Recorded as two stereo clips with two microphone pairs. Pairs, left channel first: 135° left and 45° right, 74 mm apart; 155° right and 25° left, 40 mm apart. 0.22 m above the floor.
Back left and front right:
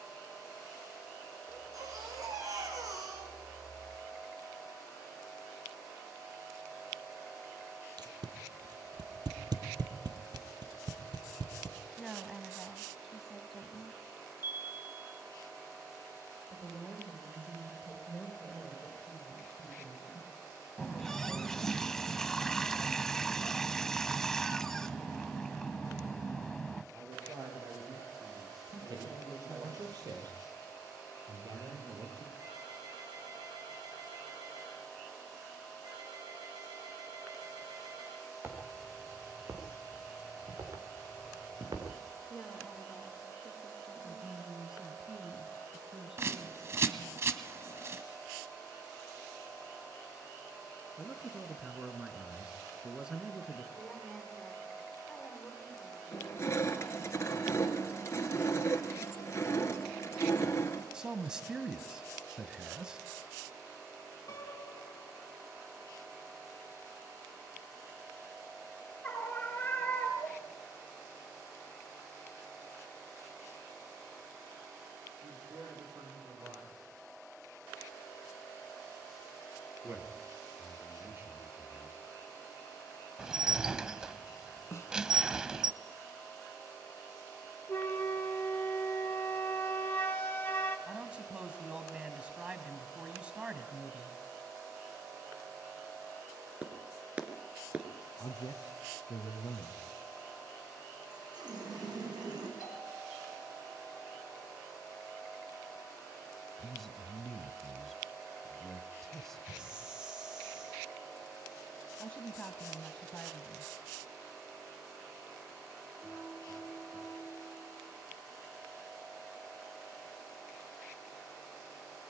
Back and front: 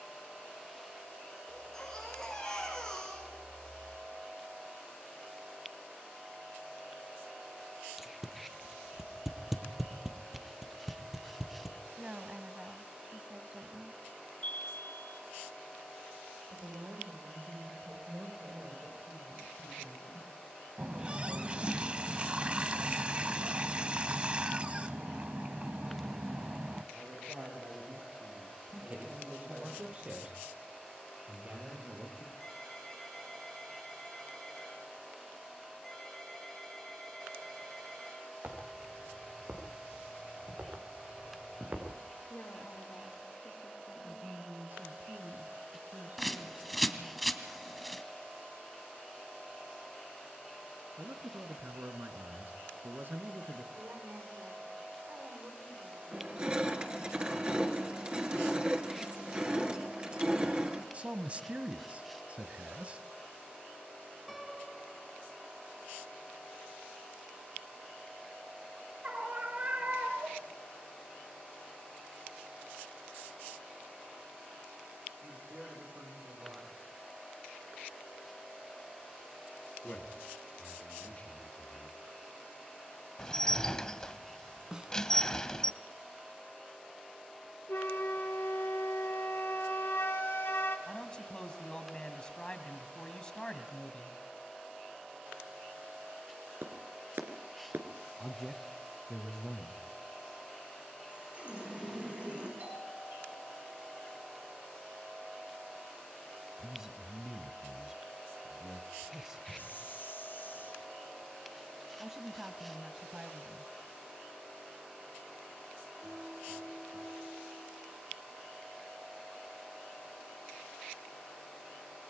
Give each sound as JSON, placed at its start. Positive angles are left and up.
{"t": 1.5, "sound": "a baby crying", "azimuth_deg": -80, "distance_m": 8.5}
{"t": 8.0, "sound": "tape being pulled", "azimuth_deg": -60, "distance_m": 1.7}
{"t": 12.0, "sound": "a woman speaking", "azimuth_deg": 35, "distance_m": 1.1}
{"t": 14.4, "sound": "a chime", "azimuth_deg": 155, "distance_m": 2.5}
{"t": 16.5, "sound": "a woman speaking", "azimuth_deg": 55, "distance_m": 8.5}
{"t": 20.8, "sound": "a running tap", "azimuth_deg": 55, "distance_m": 0.7}
{"t": 26.9, "sound": "a man speaking", "azimuth_deg": -10, "distance_m": 6.5}
{"t": 28.7, "sound": "a man speaking", "azimuth_deg": -30, "distance_m": 6.0}
{"t": 32.4, "sound": "a ringtone", "azimuth_deg": -75, "distance_m": 7.5}
{"t": 38.4, "sound": "footsteps", "azimuth_deg": 10, "distance_m": 6.0}
{"t": 42.3, "sound": "a woman speaking", "azimuth_deg": -135, "distance_m": 7.5}
{"t": 44.0, "sound": "a woman speaking", "azimuth_deg": 35, "distance_m": 2.5}
{"t": 46.2, "sound": "a bird", "azimuth_deg": -65, "distance_m": 1.3}
{"t": 51.0, "sound": "a man speaking", "azimuth_deg": 30, "distance_m": 2.5}
{"t": 53.8, "sound": "a woman speaking", "azimuth_deg": 50, "distance_m": 10.0}
{"t": 56.1, "sound": "crushing", "azimuth_deg": 85, "distance_m": 2.5}
{"t": 60.9, "sound": "a man speaking", "azimuth_deg": 20, "distance_m": 1.2}
{"t": 64.3, "sound": "a piano", "azimuth_deg": 115, "distance_m": 1.8}
{"t": 69.0, "sound": "a scream", "azimuth_deg": 70, "distance_m": 3.0}
{"t": 75.2, "sound": "a man speaking", "azimuth_deg": -20, "distance_m": 9.5}
{"t": 79.8, "sound": "a man speaking", "azimuth_deg": -105, "distance_m": 4.0}
{"t": 83.2, "sound": "dishes clattering", "azimuth_deg": -110, "distance_m": 0.7}
{"t": 84.7, "sound": "a snare drum", "azimuth_deg": 90, "distance_m": 0.9}
{"t": 87.7, "sound": "a flute", "azimuth_deg": -165, "distance_m": 2.0}
{"t": 90.9, "sound": "a man speaking", "azimuth_deg": -110, "distance_m": 1.9}
{"t": 96.6, "sound": "a clap", "azimuth_deg": 20, "distance_m": 2.5}
{"t": 98.2, "sound": "a man speaking", "azimuth_deg": 115, "distance_m": 2.0}
{"t": 101.1, "sound": "a running tap", "azimuth_deg": -35, "distance_m": 7.5}
{"t": 102.6, "sound": "a doorbell", "azimuth_deg": 35, "distance_m": 7.5}
{"t": 106.6, "sound": "a man speaking", "azimuth_deg": 55, "distance_m": 1.0}
{"t": 109.4, "sound": "a hiss", "azimuth_deg": -125, "distance_m": 5.0}
{"t": 112.0, "sound": "a woman speaking", "azimuth_deg": 80, "distance_m": 1.2}
{"t": 116.0, "sound": "a piano", "azimuth_deg": 25, "distance_m": 5.5}